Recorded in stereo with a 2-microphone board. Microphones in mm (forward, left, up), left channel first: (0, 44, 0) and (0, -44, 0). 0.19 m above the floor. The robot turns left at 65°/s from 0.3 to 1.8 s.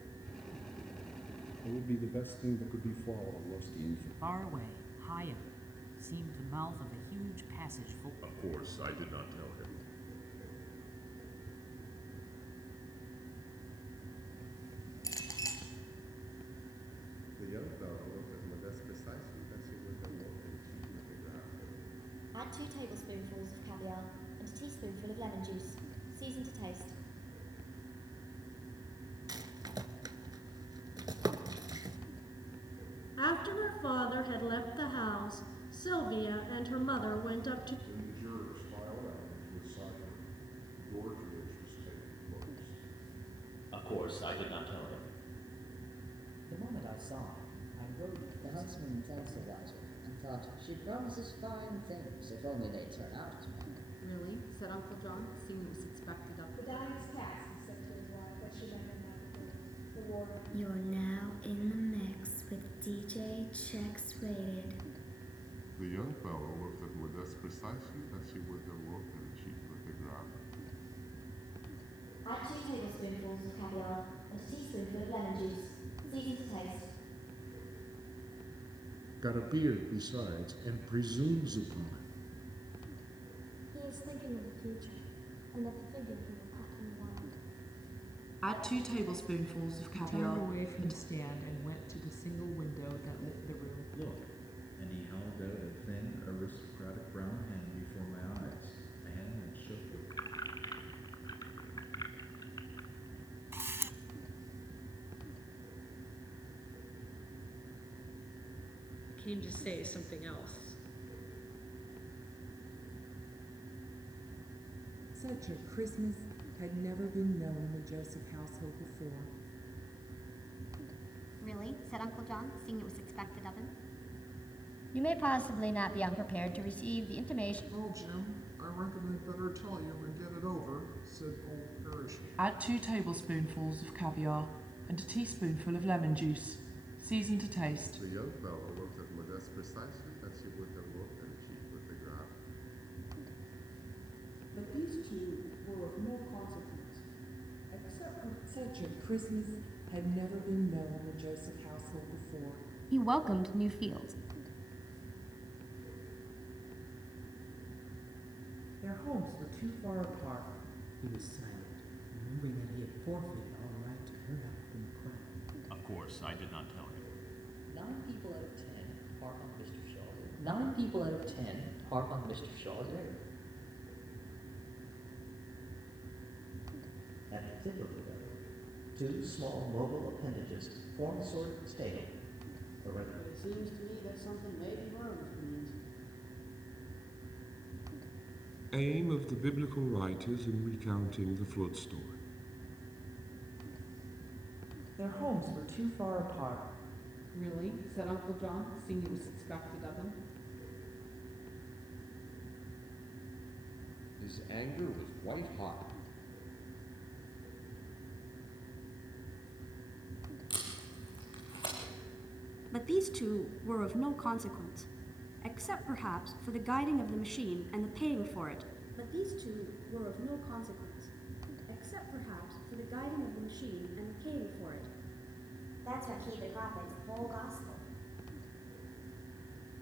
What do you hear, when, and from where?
1.6 s a man speaking: 15° left (ahead or behind), 4 m; by 4.1 s 25° left (ahead or behind), 4 m
4.2 s a man speaking: 30° right (ahead or behind), 1.3 m
8.2 s a man speaking: 45° right (ahead or behind), 2 m
15.0 s a clink: 40° left (ahead or behind), 2.0 m
17.4 s a man speaking: 45° right (ahead or behind), 3 m
22.3 s a woman speaking: 50° right (ahead or behind), 4 m
29.3 s a rattle: 50° right (ahead or behind), 0.9 m
33.2 s a woman speaking: 55° left (ahead or behind), 2.5 m
37.9 s a man speaking: 55° right (ahead or behind), 5 m
43.7 s a man speaking: 60° left (ahead or behind), 6.5 m
46.5 s a man speaking: 60° right (ahead or behind), 4 m
48.4 s a man speaking: 70° right (ahead or behind), 3.5 m
54.0 s a woman speaking: 55° left (ahead or behind), 3 m
56.6 s a woman speaking: 75° left (ahead or behind), 7.5 m
60.5 s a woman speaking: 15° left (ahead or behind), 2.5 m
65.8 s a man speaking: 5° right (ahead or behind), 1.4 m
72.2 s a woman speaking: 75° left (ahead or behind), 8 m
79.2 s a man speaking: 55° right (ahead or behind), 2.5 m
83.7 s a woman speaking: 50° right (ahead or behind), 6.5 m
88.4 s a woman speaking: 5° left (ahead or behind), 2 m
89.9 s a woman speaking: 35° left (ahead or behind), 1.6 m
94.0 s a man speaking: 20° left (ahead or behind), 3 m
100.1 s keys jangling: 50° left (ahead or behind), 1.2 m
103.5 s a camera shutter: 30° right (ahead or behind), 0.6 m
109.1 s a woman speaking: 15° left (ahead or behind), 3 m
115.2 s a woman speaking: 40° right (ahead or behind), 2.5 m
121.4 s a woman speaking: 10° left (ahead or behind), 1.7 m
124.9 s a woman speaking: 15° left (ahead or behind), 1.0 m
127.7 s a woman speaking: 40° right (ahead or behind), 2.5 m
132.4 s a woman speaking: 15° right (ahead or behind), 1.1 m
138.0 s a man speaking: 45° right (ahead or behind), 2.5 m
144.5 s a woman speaking: 60° left (ahead or behind), 4.5 m
148.5 s a woman speaking: 70° right (ahead or behind), 5 m
152.9 s a woman speaking: 5° right (ahead or behind), 1.1 m
158.8 s a woman speaking: 30° right (ahead or behind), 3 m
161.0 s a man speaking: 55° right (ahead or behind), 3 m
165.7 s a man speaking: 5° left (ahead or behind), 1.5 m
167.7 s a man speaking: 70° right (ahead or behind), 4.5 m
170.4 s a man speaking: 55° right (ahead or behind), 5.5 m
177.3 s a man speaking: 65° right (ahead or behind), 5 m
183.2 s a man speaking: 65° left (ahead or behind), 6.5 m
188.7 s a man speaking: centre (ahead or behind), 2.0 m
195.0 s a woman speaking: 30° right (ahead or behind), 5 m
197.3 s a woman speaking: centre (ahead or behind), 3.5 m
204.2 s a man speaking: 65° left (ahead or behind), 3 m
210.5 s tape being pulled: 65° left (ahead or behind), 5.5 m
212.7 s a woman speaking: 5° left (ahead or behind), 1.6 m
219.0 s a woman speaking: 50° right (ahead or behind), 3 m
225.8 s a woman speaking: 30° right (ahead or behind), 8 m